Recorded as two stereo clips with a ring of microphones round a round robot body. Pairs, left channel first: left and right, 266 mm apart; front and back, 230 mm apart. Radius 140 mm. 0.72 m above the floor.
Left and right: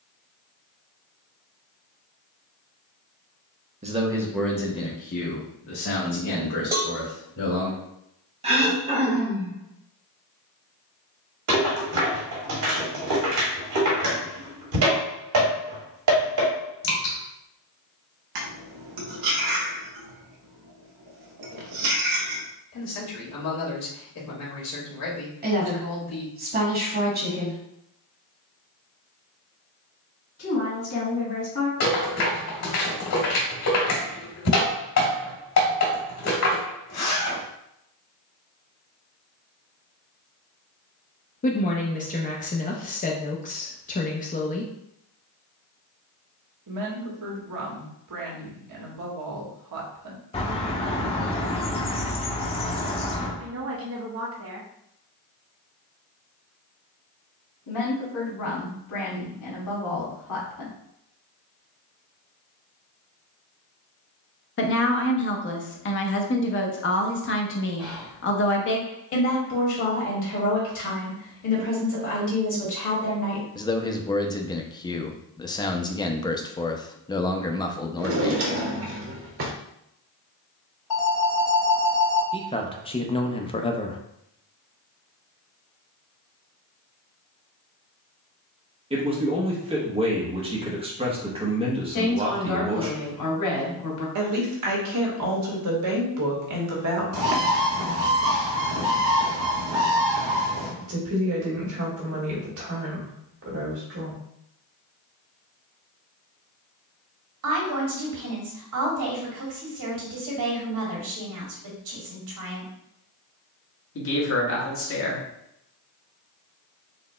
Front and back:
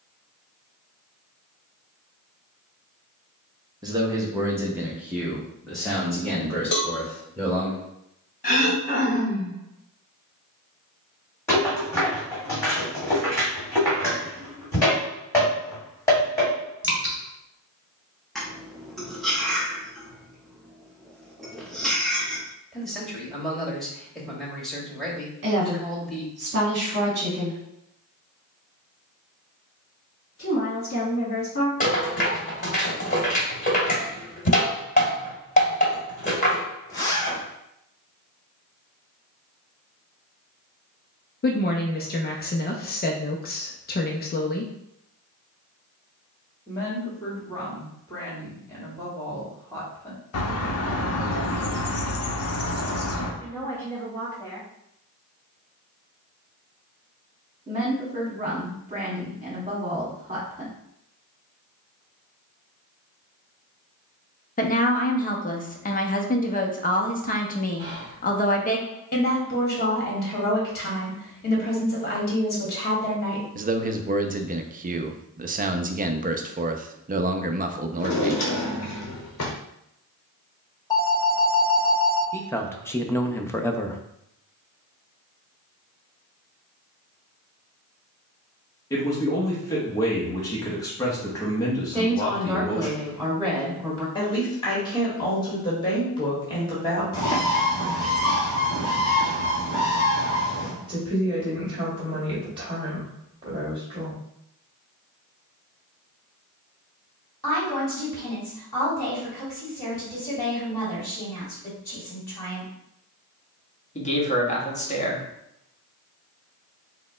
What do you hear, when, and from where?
3.8 s a man speaking: 125° right, 0.9 m; by 7.7 s 80° left, 2 m
6.7 s a cowbell: 15° right, 0.6 m
8.4 s throat clearing: 35° right, 1.3 m
11.5 s a rattle: 80° right, 1.9 m
16.8 s dripping: 95° left, 2 m
18.4 s cutlery clinking: 90° right, 0.9 m
22.7 s a man speaking: 90° left, 1.9 m
25.4 s a woman speaking: 140° right, 1.4 m
30.4 s a woman speaking: 45° left, 1.9 m
31.8 s a rattle: 55° left, 2 m
36.9 s a zipper: 75° left, 2 m
41.4 s a woman speaking: 35° left, 0.6 m
46.7 s a woman speaking: 80° right, 1.5 m
50.3 s a bird: 20° left, 0.8 m
53.4 s a woman speaking: 80° right, 1.1 m
57.7 s a woman speaking: 110° left, 1.4 m
64.6 s a woman speaking: 50° left, 0.9 m
67.8 s whispering: 145° right, 1.1 m
69.1 s a woman speaking: 50° left, 1.7 m
73.5 s a man speaking: 155° left, 0.5 m
78.0 s a drawer: 40° right, 0.9 m
80.9 s a phone ringing: 75° left, 1.5 m
82.3 s a man speaking: 60° left, 0.5 m
88.9 s a man speaking: 55° right, 0.9 m
91.9 s a woman speaking: 90° left, 2 m
94.2 s a woman speaking: 75° right, 1.4 m
97.1 s a bird: 75° right, 1.4 m
100.8 s a woman speaking: 110° right, 1.8 m
107.4 s a woman speaking: 75° right, 1.8 m
114.0 s a man speaking: 60° left, 1.4 m